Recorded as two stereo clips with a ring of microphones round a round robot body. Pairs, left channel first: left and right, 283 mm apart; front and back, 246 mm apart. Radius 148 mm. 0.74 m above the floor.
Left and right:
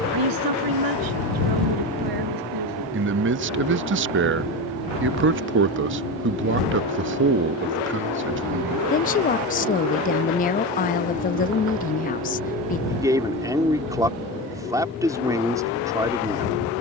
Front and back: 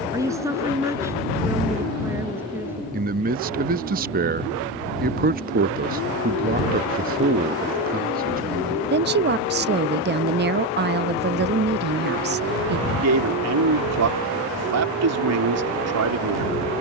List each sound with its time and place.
0.1 s a woman speaking: 100° right; by 2.8 s 95° right
2.9 s a man speaking: 130° right
8.9 s a woman speaking: 145° left
12.9 s a man speaking: 170° right